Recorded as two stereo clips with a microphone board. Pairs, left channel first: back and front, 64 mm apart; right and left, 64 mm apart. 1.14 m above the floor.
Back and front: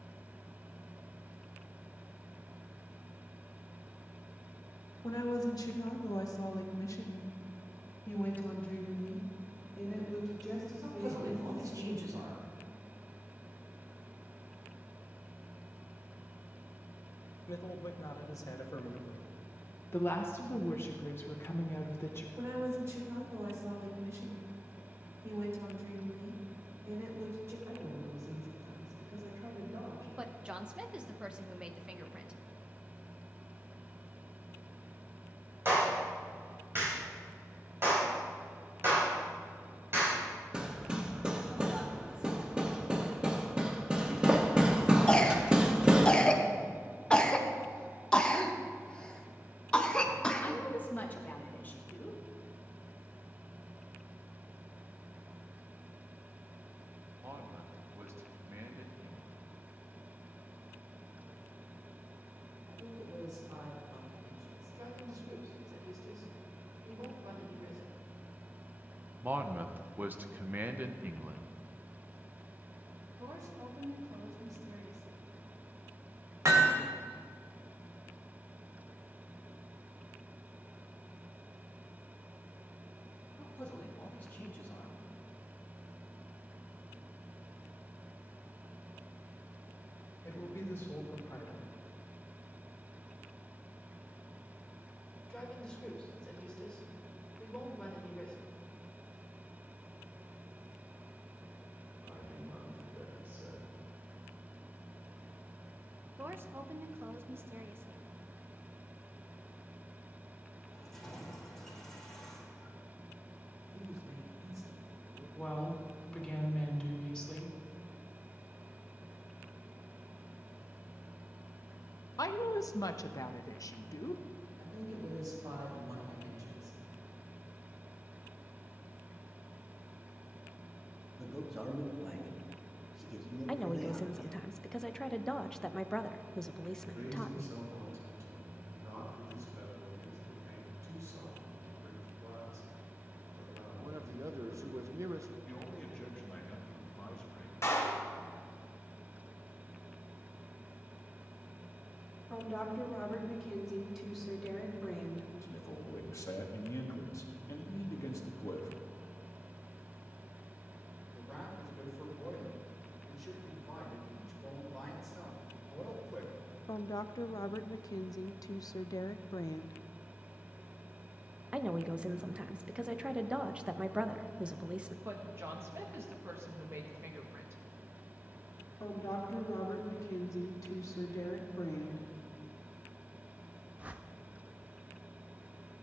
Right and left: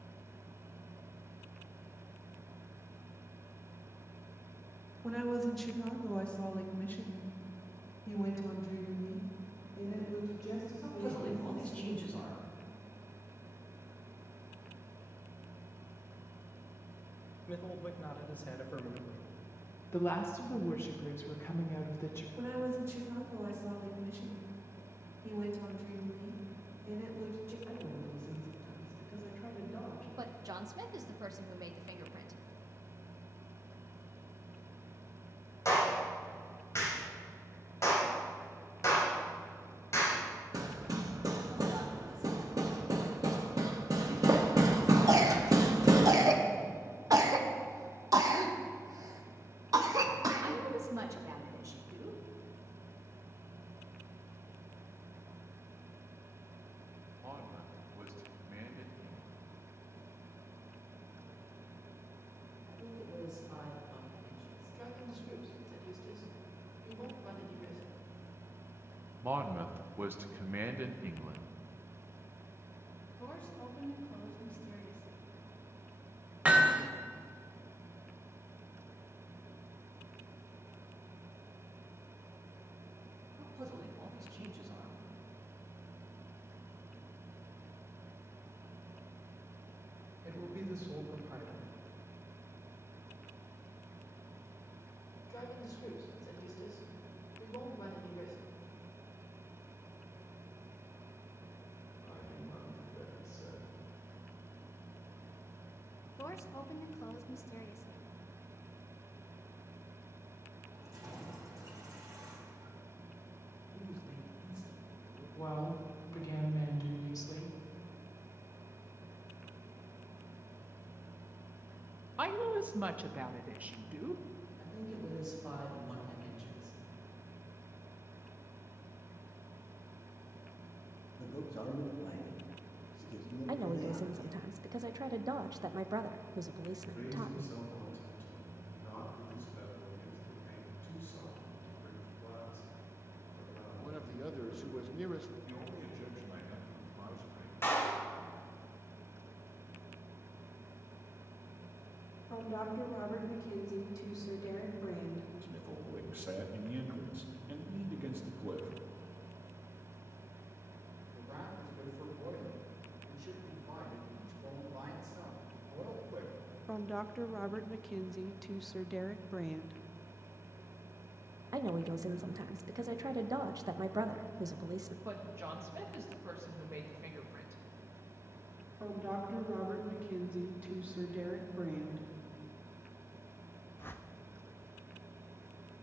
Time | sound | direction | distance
5.0 | a woman speaking | 175° left | 1.7 m
10.8 | a man speaking | 20° right | 4 m
17.5 | a man speaking | 150° right | 1.4 m
19.9 | a woman speaking | 135° right | 1.0 m
22.4 | a woman speaking | 45° left | 3 m
27.7 | a woman speaking | 15° right | 2.5 m
30.2 | a woman speaking | 75° left | 0.7 m
35.6 | a clap | 50° right | 5.5 m
40.5 | hammering | 75° left | 1.1 m
45.1 | a cough | 110° left | 1.4 m
50.4 | a woman speaking | 125° left | 1.8 m
57.2 | a man speaking | 45° left | 1.4 m
62.7 | a woman speaking | 10° left | 3.5 m
64.7 | a woman speaking | 10° left | 3.5 m
69.2 | a man speaking | 50° left | 0.8 m
73.2 | a woman speaking | 20° right | 2.5 m
76.5 | hammering | 25° left | 1.6 m
83.4 | a man speaking | 120° left | 1.4 m
90.2 | a man speaking | 130° left | 3.5 m
95.3 | a woman speaking | 100° right | 3.5 m
102.0 | a man speaking | 55° right | 2.0 m
106.2 | a woman speaking | 50° right | 0.8 m
110.7 | keys jangling | 95° left | 3.5 m
113.7 | a man speaking | 15° left | 5.5 m
115.3 | a woman speaking | 100° right | 3 m
122.2 | a woman speaking | 160° left | 0.7 m
124.6 | a woman speaking | 10° left | 5 m
131.2 | a man speaking | 85° right | 2 m
133.5 | a woman speaking | 100° left | 0.6 m
136.8 | a man speaking | 35° right | 3.5 m
143.8 | a man speaking | 5° left | 0.8 m
145.5 | a man speaking | 105° left | 2 m
147.6 | a clap | 140° right | 2 m
152.3 | a woman speaking | 85° right | 2.5 m
155.4 | a man speaking | 145° left | 1.6 m
161.1 | a man speaking | 90° left | 3.5 m
166.7 | a woman speaking | straight behind | 0.5 m
171.5 | a woman speaking | 75° left | 0.7 m
175.1 | a woman speaking | 45° left | 1.6 m
178.8 | a woman speaking | 155° left | 2.5 m
183.8 | a whoosh | 55° right | 0.5 m